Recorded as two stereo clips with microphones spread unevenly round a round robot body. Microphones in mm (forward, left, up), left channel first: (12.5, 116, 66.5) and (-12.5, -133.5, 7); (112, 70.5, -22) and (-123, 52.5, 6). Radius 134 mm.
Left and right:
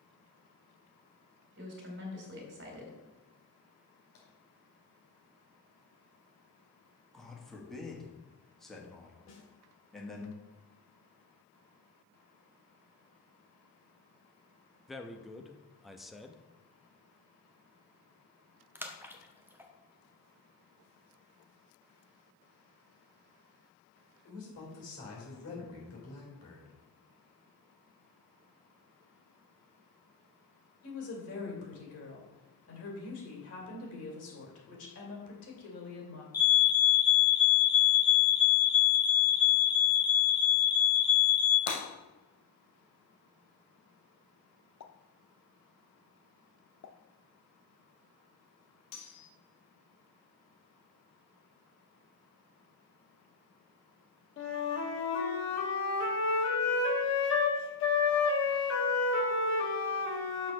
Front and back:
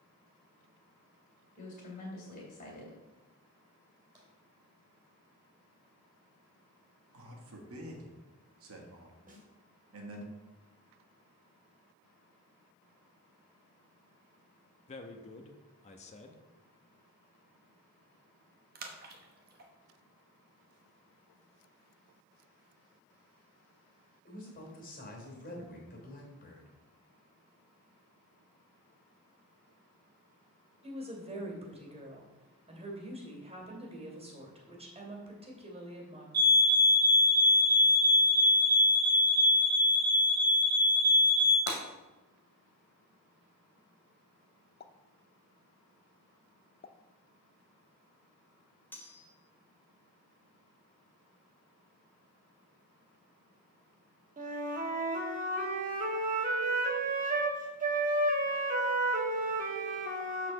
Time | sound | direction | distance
1.6 | a woman speaking | 55° right | 2 m
4.2 | tapping | 110° left | 3.5 m
7.1 | a man speaking | 175° right | 1.5 m
9.3 | a snare drum | 130° left | 2 m
14.9 | a man speaking | 25° right | 0.5 m
18.8 | a splash | 150° right | 0.9 m
24.2 | a man speaking | 55° left | 3.5 m
30.8 | a woman speaking | 120° left | 2.5 m
36.3 | a fire alarm | 170° left | 1.9 m
41.7 | breaking glass | 35° left | 2.5 m
44.8 | a pop | 55° left | 0.6 m
48.9 | cutlery clinking | 85° left | 1.6 m
54.4 | a flute | 130° left | 1.5 m